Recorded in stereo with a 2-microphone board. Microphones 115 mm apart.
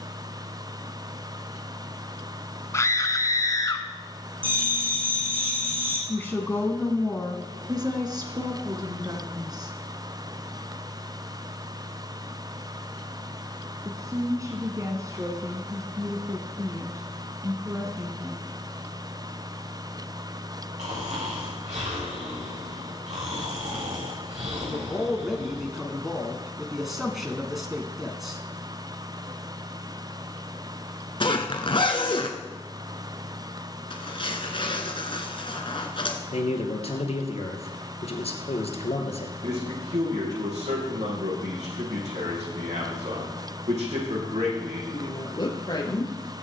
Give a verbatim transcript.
You shall go no more. His eyes sparkled in the darkness. But soon she began stroking his beautiful plumage and caressing him. He had already become involved with the assumption of the state debts. They knew the rotundity of the earth, which it was supposed Columbus had. It is peculiar to a certain number of these tributaries of the Amazon, which differ greatly. You look frightened.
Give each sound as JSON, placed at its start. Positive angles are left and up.
{"t": 2.7, "sound": "a scream", "side_deg": 25, "distance_m": 1.2}
{"t": 4.4, "sound": "a bell", "side_deg": -50, "distance_m": 3.5}
{"t": 6.1, "sound": "a woman speaking", "side_deg": 20, "distance_m": 1.4}
{"t": 7.7, "sound": "a woman speaking", "side_deg": -35, "distance_m": 2.0}
{"t": 13.8, "sound": "a woman speaking", "side_deg": -30, "distance_m": 1.4}
{"t": 20.8, "sound": "snoring", "side_deg": -85, "distance_m": 6.0}
{"t": 24.6, "sound": "a man speaking", "side_deg": 0, "distance_m": 1.5}
{"t": 31.2, "sound": "a zipper", "side_deg": 50, "distance_m": 1.6}
{"t": 36.3, "sound": "a man speaking", "side_deg": 65, "distance_m": 3.0}
{"t": 39.4, "sound": "a man speaking", "side_deg": -80, "distance_m": 8.5}
{"t": 44.9, "sound": "a woman speaking", "side_deg": 40, "distance_m": 3.0}